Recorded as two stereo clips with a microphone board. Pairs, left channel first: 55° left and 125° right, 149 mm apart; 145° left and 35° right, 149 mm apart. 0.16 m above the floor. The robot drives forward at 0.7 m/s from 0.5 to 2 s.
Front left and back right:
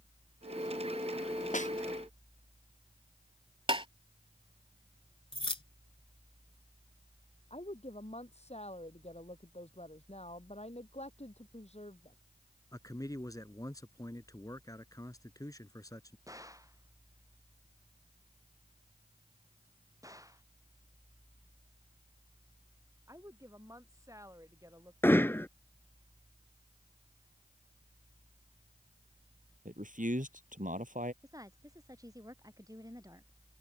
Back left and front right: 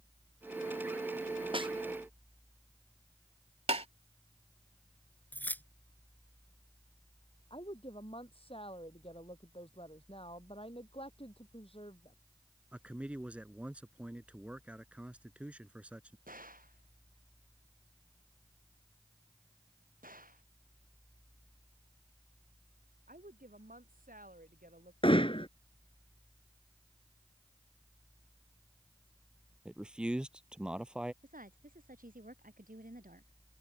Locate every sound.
1.5 s a snare drum: 20° left
3.7 s tapping: 75° right
5.3 s keys jangling: 75° left
7.5 s a woman speaking: 95° left
12.7 s a man speaking: 35° left
16.3 s a gunshot: 55° right
23.1 s a woman speaking: 55° right
25.0 s hammering: 125° left
29.6 s a man speaking: 120° right
31.2 s a woman speaking: 60° right